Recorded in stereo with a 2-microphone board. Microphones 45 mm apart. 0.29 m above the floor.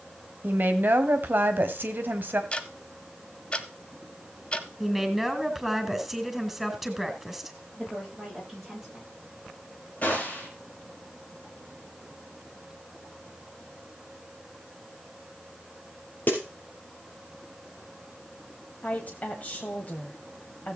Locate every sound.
0.4 s a woman speaking: 50° right (ahead or behind), 1.6 m
2.5 s ticking: 25° left (ahead or behind), 1.0 m
4.8 s a woman speaking: centre (ahead or behind), 2.5 m
7.8 s a woman speaking: centre (ahead or behind), 9.5 m
10.0 s a gunshot: 35° left (ahead or behind), 6.5 m
16.3 s a snare drum: 45° left (ahead or behind), 4.5 m
18.8 s a woman speaking: 35° left (ahead or behind), 1.6 m